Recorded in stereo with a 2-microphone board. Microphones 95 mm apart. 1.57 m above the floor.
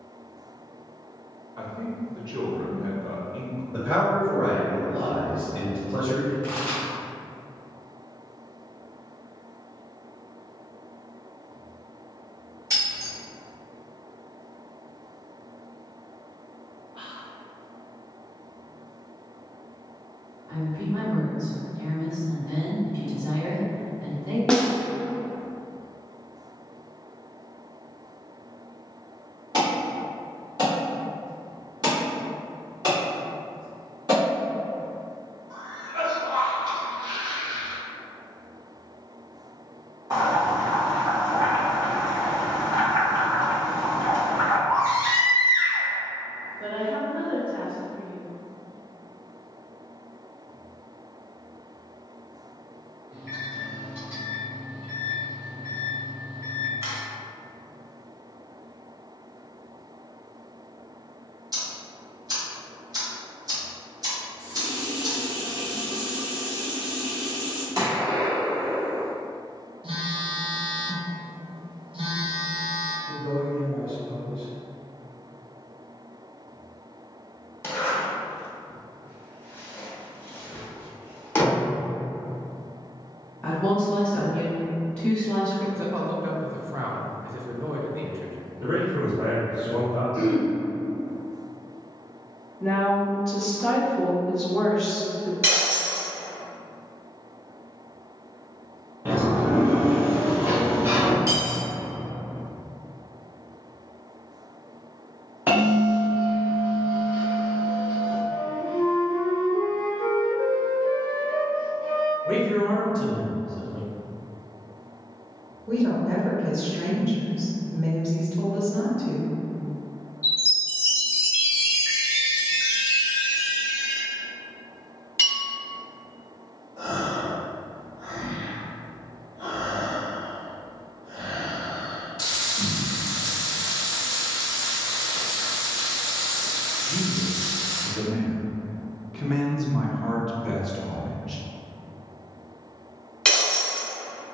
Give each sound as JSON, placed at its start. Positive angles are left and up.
{"t": 1.6, "sound": "a man speaking", "side_deg": -50, "distance_m": 0.8}
{"t": 3.7, "sound": "a man speaking", "side_deg": -20, "distance_m": 1.7}
{"t": 6.4, "sound": "a pop", "side_deg": 15, "distance_m": 1.0}
{"t": 12.7, "sound": "breaking glass", "side_deg": -35, "distance_m": 1.4}
{"t": 16.9, "sound": "whispering", "side_deg": -60, "distance_m": 0.8}
{"t": 20.5, "sound": "a woman speaking", "side_deg": -45, "distance_m": 1.8}
{"t": 24.5, "sound": "a snare drum", "side_deg": 10, "distance_m": 0.6}
{"t": 29.5, "sound": "an alarm", "side_deg": -50, "distance_m": 1.7}
{"t": 35.5, "sound": "a cough", "side_deg": -50, "distance_m": 1.2}
{"t": 40.1, "sound": "boiling", "side_deg": -45, "distance_m": 1.3}
{"t": 44.7, "sound": "a baby crying", "side_deg": -30, "distance_m": 0.9}
{"t": 46.6, "sound": "a woman speaking", "side_deg": -60, "distance_m": 1.0}
{"t": 53.1, "sound": "a microwave", "side_deg": -20, "distance_m": 1.5}
{"t": 56.8, "sound": "a camera shutter", "side_deg": -30, "distance_m": 0.8}
{"t": 61.5, "sound": "ticking", "side_deg": -45, "distance_m": 1.2}
{"t": 64.4, "sound": "a running tap", "side_deg": -45, "distance_m": 1.0}
{"t": 67.8, "sound": "a gunshot", "side_deg": -35, "distance_m": 1.2}
{"t": 69.8, "sound": "a phone buzzing", "side_deg": -70, "distance_m": 0.6}
{"t": 73.1, "sound": "a man speaking", "side_deg": -40, "distance_m": 1.3}
{"t": 77.6, "sound": "a zipper", "side_deg": 25, "distance_m": 0.8}
{"t": 83.4, "sound": "a woman speaking", "side_deg": 10, "distance_m": 1.2}
{"t": 85.8, "sound": "a man speaking", "side_deg": -30, "distance_m": 0.5}
{"t": 88.6, "sound": "a man speaking", "side_deg": -55, "distance_m": 1.8}
{"t": 90.1, "sound": "throat clearing", "side_deg": -55, "distance_m": 1.6}
{"t": 92.6, "sound": "a woman speaking", "side_deg": 5, "distance_m": 1.1}
{"t": 95.4, "sound": "breaking glass", "side_deg": -30, "distance_m": 1.7}
{"t": 99.0, "sound": "a sliding door", "side_deg": -25, "distance_m": 0.5}
{"t": 101.3, "sound": "cutlery clinking", "side_deg": -30, "distance_m": 0.9}
{"t": 105.5, "sound": "a bell", "side_deg": -20, "distance_m": 1.0}
{"t": 108.3, "sound": "a flute", "side_deg": -65, "distance_m": 1.0}
{"t": 112.2, "sound": "a man speaking", "side_deg": 5, "distance_m": 0.9}
{"t": 115.7, "sound": "a woman speaking", "side_deg": -25, "distance_m": 0.7}
{"t": 120.2, "sound": "a chime", "side_deg": -25, "distance_m": 1.9}
{"t": 125.2, "sound": "a bell", "side_deg": 25, "distance_m": 0.8}
{"t": 126.8, "sound": "a gasp", "side_deg": -45, "distance_m": 1.6}
{"t": 132.2, "sound": "frying", "side_deg": 45, "distance_m": 0.7}
{"t": 136.9, "sound": "a man speaking", "side_deg": 0, "distance_m": 0.7}
{"t": 143.2, "sound": "breaking glass", "side_deg": 10, "distance_m": 0.6}